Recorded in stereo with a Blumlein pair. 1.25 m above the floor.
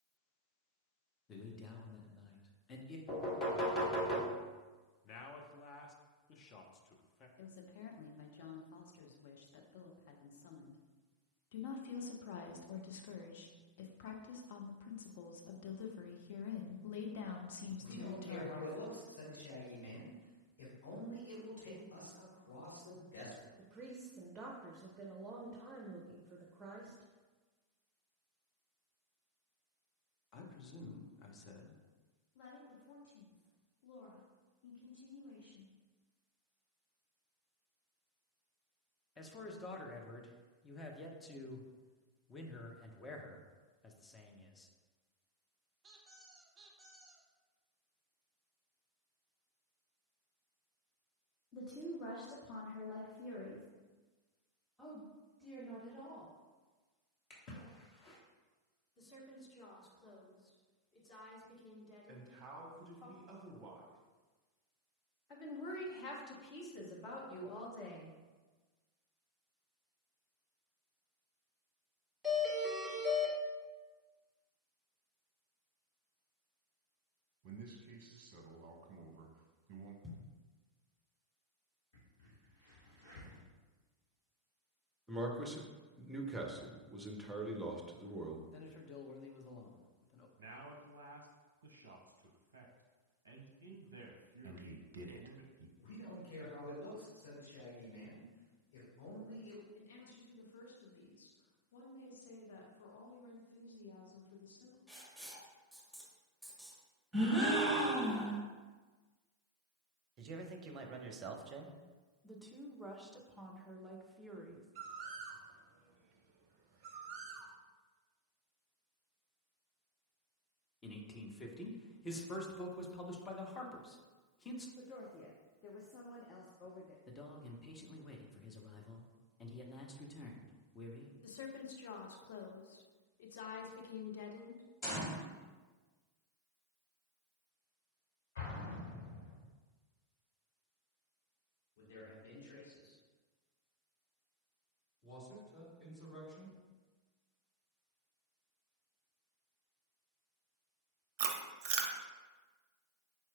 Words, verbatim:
They lay down that night, and it... Now at last the shots took effect. It was apparently by John Foster's wish that Philip had been summoned. Do not feel surprised or discouraged if practice on the principles of delivery herein laid down seems too terrible, said the shaggy man. If only it will take us across the desert. The priests and doctors have been a long time looking for the Christ. I presume, I said. Letter the fourteenth, Laura, in continuation. As for his daughter, Edward, you have yet to win her and wear her, as the saying is. The two rushed upon her like furies. Oh, dear, not at all. The serpent's jaws closed. Its eyes became dead. And how could it be otherwise? I've been worried half to pieces about you all day. When this case is settled, I'll come over. You won't... The Marquis of Newcastle was entirely lost to the royal. Senator Dilworthy was alone. Now at last the shots took effect, and in there... And he did it. We don't care how it looks, said the shaggy man. If only you... In answer to the first of these, one may say that for all your enthusiasm for the simple... Did you ever think you might run yourself, Jen? The two rushed upon her like furies. In eighteen fifty, his first book was published by the Harpers. Hints for Dorothea. There was someone else over there. The dog impatiently waited for his arrival, and he at last returned, weary. The serpent's jaws closed. Its eyes became deadened. Would there have been traces? Was it an insurrection?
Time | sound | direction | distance
1.3 | a man speaking | 30° left | 0.7 m
3.1 | knocking | 30° left | 1.1 m
5.0 | a man speaking | 35° left | 0.7 m
7.4 | a woman speaking | 55° left | 0.7 m
11.5 | a woman speaking | 50° left | 0.5 m
17.8 | a man speaking | 60° left | 1.7 m
23.6 | a woman speaking | 15° right | 0.6 m
30.3 | a man speaking | 40° left | 0.8 m
32.4 | a woman speaking | 55° left | 0.7 m
39.2 | a man speaking | 20° left | 0.6 m
45.8 | a squeak | 25° right | 0.8 m
51.5 | a woman speaking | 30° left | 0.8 m
54.8 | a woman speaking | straight ahead | 1.4 m
57.3 | a splash | 30° left | 1.1 m
59.0 | a woman speaking | 30° left | 1.4 m
62.1 | a man speaking | 20° right | 0.9 m
65.3 | a woman speaking | 40° left | 1.1 m
72.2 | a doorbell | 10° right | 1.4 m
77.4 | a man speaking | 45° right | 0.7 m
80.0 | a thud | 5° right | 1.6 m
81.9 | a crack | 65° left | 1.7 m
85.1 | a man speaking | 5° right | 0.7 m
88.5 | a man speaking | 40° left | 0.6 m
90.4 | a man speaking | 70° right | 0.5 m
94.4 | a man speaking | 65° right | 0.5 m
95.8 | a man speaking | 55° left | 1.7 m
99.8 | a woman speaking | 55° left | 1.1 m
104.9 | writing | straight ahead | 1.2 m
107.1 | a gasp | straight ahead | 1.4 m
110.2 | a man speaking | 35° right | 0.6 m
112.2 | a woman speaking | 5° right | 0.7 m
114.8 | a bird | 45° right | 0.6 m
120.8 | a man speaking | 20° left | 0.9 m
124.8 | a woman speaking | 35° left | 0.6 m
127.1 | a man speaking | 25° left | 0.7 m
131.2 | a woman speaking | 55° left | 0.6 m
134.8 | a gunshot | 40° left | 1.8 m
138.4 | an explosion | 60° left | 1.6 m
141.8 | a man speaking | 55° left | 1.7 m
145.0 | a man speaking | 35° left | 2.0 m
151.2 | chewing | 45° right | 0.5 m